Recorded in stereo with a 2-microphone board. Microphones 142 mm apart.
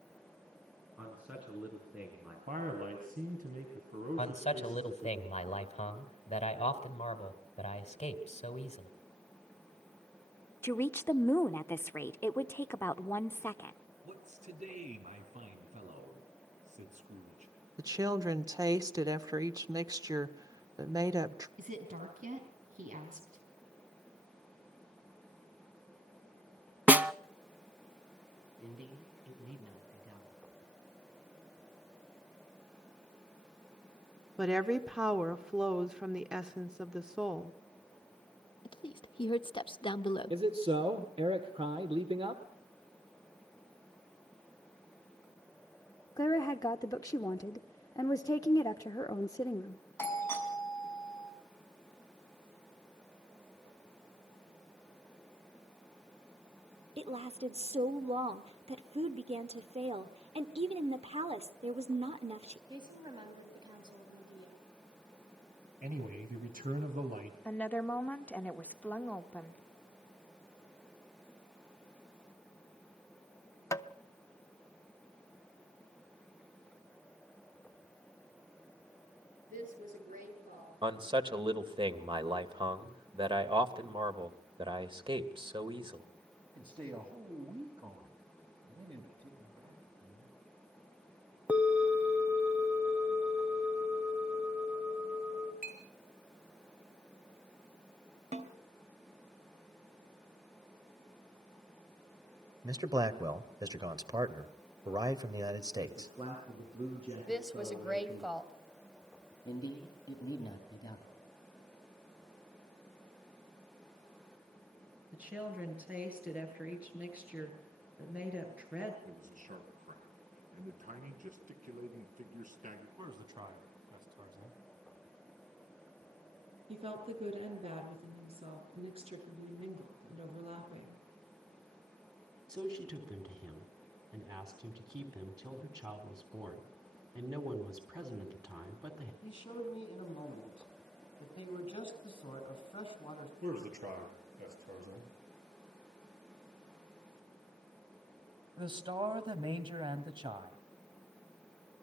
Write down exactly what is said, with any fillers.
On such a little thing, my firelight seemed to make a ferocious... On such a little thing my life hung, that I often marvel that I escaped so easily. To reach the moon at this rate, it would take about one second. What's today, my fine fellow? Said Scrooge. The children tasted after each mixture that made up... Tr- Is it dark yet? He asked. Indeed, it need not be doubted. But every power flows from the essence of the soul. At least he heard steps down below. Is it so? Eric cried, leaping up. Clara had got the book she wanted and was taking it up to her own sitting room. It lasted so long that food began to fail, and even in the palace there was not enough to... Jason remembered the council of Medea. Anyway, the return of the light... Another moment, and it was flung open. This was a great fall. On such a little thing my life hung, that I often marvel that I escaped so easily. And stay a whole week on. Mister Blackwell, Mister Gaunt's partner, arrived from the United States. This was a great fault. Indeed, it need not be doubted. The children tasted after each mixture that made up dread. There was a sharp frown, and the tiny gesticulating figure staggered. Where's the tribe? asked Tarzan. He felt the good and bad within himself, inextricably mingled and overlapping. So she took them to him, and asked him to keep them till her child was born, and no one was present at the time but they. He showed me in a moment that they were just the sort of freshwater... Where's the tribe? asked Tarzan. The star, the manger, and the child.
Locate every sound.
1.0 s a man speaking: 10° right (ahead or behind), 4.5 m
2.5 s a man speaking: 75° right (ahead or behind), 4 m
4.2 s a man speaking: 50° left (ahead or behind), 2 m
10.6 s a woman speaking: 15° left (ahead or behind), 0.8 m
14.0 s a man speaking: 55° right (ahead or behind), 4.5 m
17.8 s a woman speaking: 25° right (ahead or behind), 1.1 m
21.6 s a woman speaking: 70° right (ahead or behind), 4 m
26.9 s a snare drum: 10° right (ahead or behind), 0.5 m
28.6 s a man speaking: 5° right (ahead or behind), 4.5 m
34.4 s a woman speaking: 5° right (ahead or behind), 1.1 m
38.6 s a woman speaking: 35° left (ahead or behind), 1.0 m
40.3 s a man speaking: 40° right (ahead or behind), 1.6 m
46.2 s a woman speaking: 25° left (ahead or behind), 0.8 m
50.0 s a doorbell: 15° left (ahead or behind), 5 m
57.0 s a woman speaking: 45° right (ahead or behind), 1.3 m
62.7 s a woman speaking: 30° right (ahead or behind), 3.5 m
65.8 s a man speaking: 70° right (ahead or behind), 3 m
67.5 s a woman speaking: 10° left (ahead or behind), 1.2 m
73.7 s tapping: 20° left (ahead or behind), 0.7 m
79.5 s a woman speaking: 70° right (ahead or behind), 8 m
80.8 s a man speaking: 35° right (ahead or behind), 2 m
86.5 s a man speaking: 35° right (ahead or behind), 3 m
91.5 s a bell: 10° right (ahead or behind), 1.3 m
95.6 s a clink: 85° right, 6.5 m
98.3 s a snare drum: 55° right (ahead or behind), 2.5 m
102.6 s a man speaking: 30° right (ahead or behind), 1.9 m
105.8 s a man speaking: 35° right (ahead or behind), 8 m
107.3 s a woman speaking: centre (ahead or behind), 2 m
109.5 s a man speaking: 30° left (ahead or behind), 3 m
115.1 s a woman speaking: 10° right (ahead or behind), 8.5 m
119.0 s a man speaking: 65° right (ahead or behind), 5 m
123.0 s a man speaking: 30° right (ahead or behind), 3.5 m
126.7 s a woman speaking: 40° right (ahead or behind), 6.5 m
132.5 s a man speaking: 25° right (ahead or behind), 3 m
139.2 s a man speaking: 35° left (ahead or behind), 6 m
143.4 s a man speaking: 80° right, 8.5 m
148.6 s a man speaking: 35° right (ahead or behind), 2.5 m